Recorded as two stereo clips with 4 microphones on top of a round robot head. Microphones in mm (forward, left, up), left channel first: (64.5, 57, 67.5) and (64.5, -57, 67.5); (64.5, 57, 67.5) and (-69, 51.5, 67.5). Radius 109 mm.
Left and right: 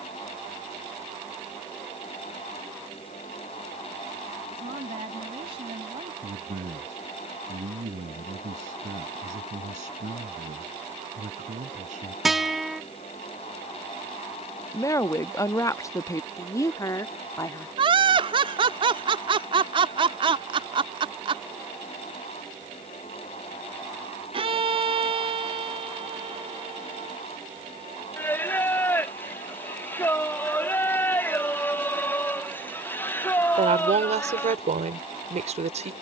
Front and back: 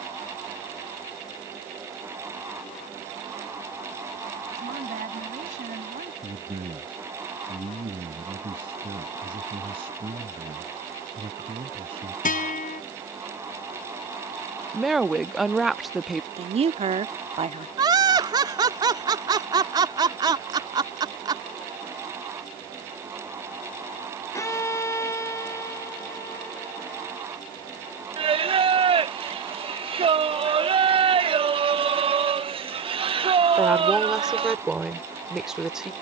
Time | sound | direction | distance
4.5 | a woman speaking | 140° right | ?
6.2 | a man speaking | 120° right | ?
12.2 | a guitar | straight ahead | ?
14.7 | a woman speaking | 95° left | ?
16.4 | a woman speaking | 150° left | ?
17.8 | laughter | 125° right | ?
24.3 | a violin | 65° right | ?
28.2 | singing | 155° left | ?
33.6 | a woman speaking | 90° right | ?